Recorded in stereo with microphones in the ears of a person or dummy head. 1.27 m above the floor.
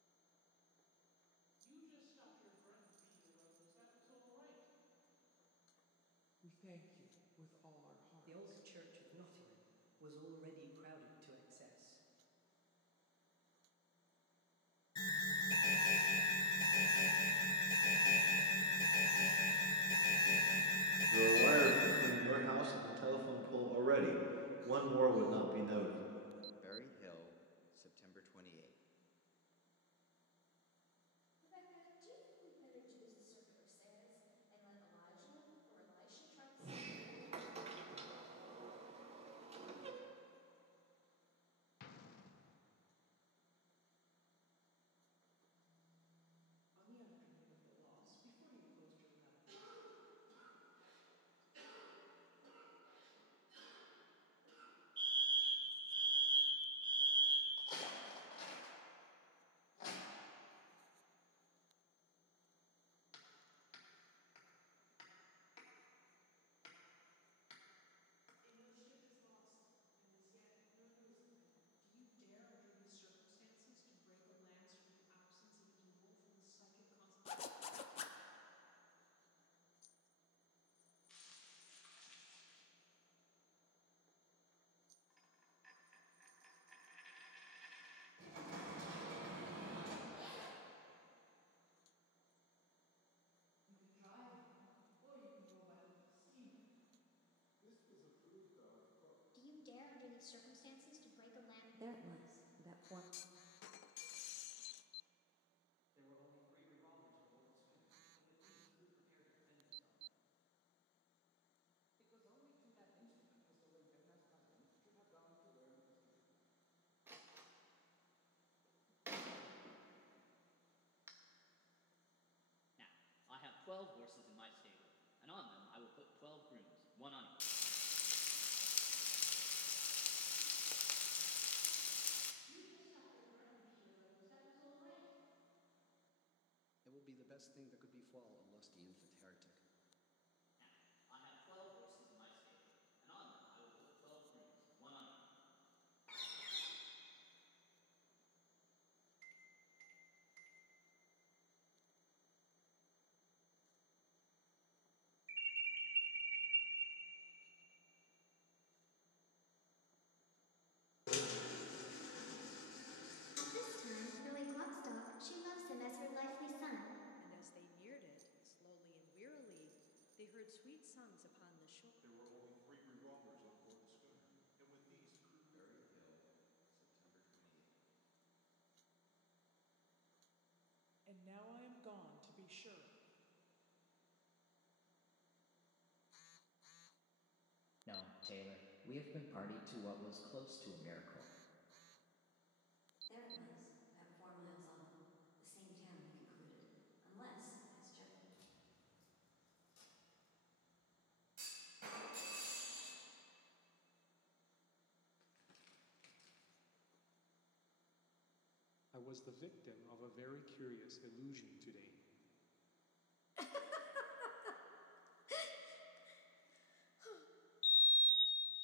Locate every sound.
1.6 s a woman speaking: 5° right (ahead or behind), 4.5 m; by 4.7 s 15° right (ahead or behind), 6 m
6.4 s a woman speaking: 10° left (ahead or behind), 1.0 m
8.3 s a man speaking: 55° right (ahead or behind), 1.2 m
14.9 s an alarm: 25° left (ahead or behind), 1.9 m
21.1 s a man speaking: 60° right (ahead or behind), 1.5 m
26.6 s a man speaking: 15° left (ahead or behind), 0.7 m
31.4 s a woman speaking: 20° left (ahead or behind), 4.5 m
36.6 s a sliding door: 35° right (ahead or behind), 0.7 m
41.8 s an explosion: 55° left (ahead or behind), 0.7 m
45.3 s a phone buzzing: 5° right (ahead or behind), 5 m
46.8 s a woman speaking: 85° right, 3 m
49.5 s a cough: 85° right, 2 m
55.0 s a fire alarm: 30° right (ahead or behind), 0.9 m
57.6 s footsteps: 30° left (ahead or behind), 3 m; by 60.1 s 60° left (ahead or behind), 3 m
63.1 s hammering: 40° left (ahead or behind), 2 m
68.4 s a woman speaking: 70° right (ahead or behind), 4.5 m
71.8 s a woman speaking: 55° left (ahead or behind), 3.5 m
77.2 s a zipper: 30° left (ahead or behind), 0.5 m
81.1 s crumpling: 5° left (ahead or behind), 1.4 m
85.1 s a dropped coin: 5° left (ahead or behind), 3 m
88.2 s an explosion: 70° right (ahead or behind), 3.5 m
90.1 s a zipper: 5° right (ahead or behind), 1.7 m
93.7 s a woman speaking: 55° right (ahead or behind), 3.5 m
97.6 s a man speaking: 25° left (ahead or behind), 4 m
99.3 s a woman speaking: 30° left (ahead or behind), 1.9 m
101.7 s a woman speaking: 20° right (ahead or behind), 0.6 m
103.1 s a clunk: 65° left (ahead or behind), 0.5 m
106.0 s a man speaking: 20° right (ahead or behind), 4 m
112.0 s a man speaking: centre (ahead or behind), 1.5 m
117.1 s a door slam: 15° right (ahead or behind), 1.0 m
122.8 s a man speaking: 10° left (ahead or behind), 0.7 m
127.4 s frying: 10° left (ahead or behind), 0.6 m
132.4 s a woman speaking: 65° right (ahead or behind), 5 m
136.8 s a man speaking: 5° right (ahead or behind), 0.9 m
140.6 s a man speaking: 20° left (ahead or behind), 3.5 m
146.1 s a bird: 10° left (ahead or behind), 1.2 m
149.2 s a microwave: 70° right (ahead or behind), 0.8 m
155.3 s an alarm: 15° right (ahead or behind), 0.7 m
161.1 s a drill: 70° left (ahead or behind), 1.5 m
163.4 s a woman speaking: 65° left (ahead or behind), 2.5 m
167.2 s a woman speaking: 45° left (ahead or behind), 0.7 m
172.0 s a man speaking: 75° right (ahead or behind), 2.5 m
175.5 s a man speaking: 80° left, 1.8 m
181.1 s a woman speaking: 35° right (ahead or behind), 0.7 m
187.9 s a man speaking: 20° left (ahead or behind), 0.8 m
193.0 s a woman speaking: 15° left (ahead or behind), 4.5 m
198.3 s keys jangling: 75° left (ahead or behind), 2.5 m
201.4 s a clunk: 45° right (ahead or behind), 2.5 m
205.2 s crumpling: 55° left (ahead or behind), 1.3 m
208.9 s a man speaking: 25° left (ahead or behind), 0.7 m
213.4 s a giggle: 15° left (ahead or behind), 0.6 m
217.6 s a fire alarm: 35° left (ahead or behind), 1.2 m